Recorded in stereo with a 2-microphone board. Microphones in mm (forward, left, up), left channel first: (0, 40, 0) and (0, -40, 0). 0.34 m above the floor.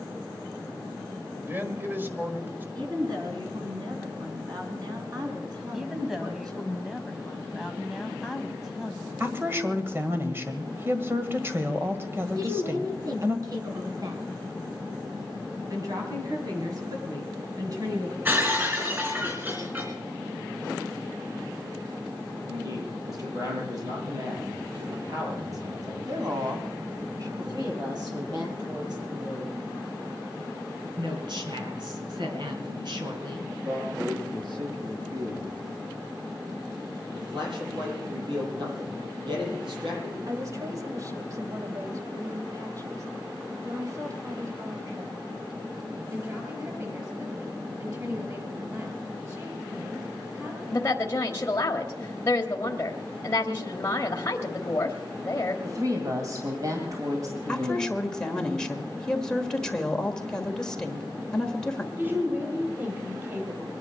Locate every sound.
1.4 s a man speaking: 25° right (ahead or behind), 1.6 m
2.8 s a woman speaking: 55° right (ahead or behind), 4 m
5.7 s a woman speaking: 5° right (ahead or behind), 1.8 m
9.2 s a woman speaking: 30° right (ahead or behind), 1.7 m
12.4 s a woman speaking: 45° right (ahead or behind), 3 m
15.7 s a woman speaking: 50° right (ahead or behind), 2.5 m
18.2 s breaking glass: 25° right (ahead or behind), 4 m
22.5 s a man speaking: 50° right (ahead or behind), 8 m
26.1 s a woman speaking: 50° right (ahead or behind), 3 m
27.4 s a woman speaking: 55° right (ahead or behind), 10 m
31.0 s a woman speaking: 65° right (ahead or behind), 4 m
33.5 s a man speaking: 65° right (ahead or behind), 6.5 m
37.1 s a man speaking: 70° right (ahead or behind), 8.5 m
40.3 s a woman speaking: 45° right (ahead or behind), 2 m
46.1 s a woman speaking: 40° right (ahead or behind), 6.5 m
50.7 s a woman speaking: 30° left (ahead or behind), 1.2 m
55.6 s a woman speaking: 45° right (ahead or behind), 2 m
57.5 s a woman speaking: 10° left (ahead or behind), 1.4 m
62.0 s a woman speaking: 25° right (ahead or behind), 1.9 m